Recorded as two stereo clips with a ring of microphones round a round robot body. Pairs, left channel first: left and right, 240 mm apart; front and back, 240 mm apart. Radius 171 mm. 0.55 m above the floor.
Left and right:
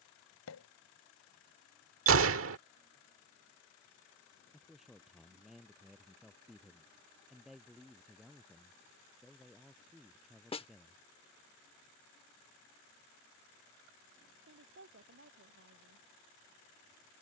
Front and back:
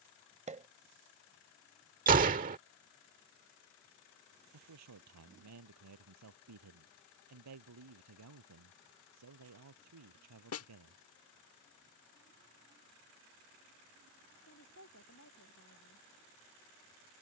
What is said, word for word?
After a short time, the man declared himself beaten, and begged leave to go with him, so they all three traveled together. He was so good, the master was wondering.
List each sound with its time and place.
0.5 s a pop: 120° left
2.1 s a gunshot: 120° right
4.5 s a man speaking: straight behind
10.5 s a snare drum: 20° left
14.5 s a woman speaking: 55° right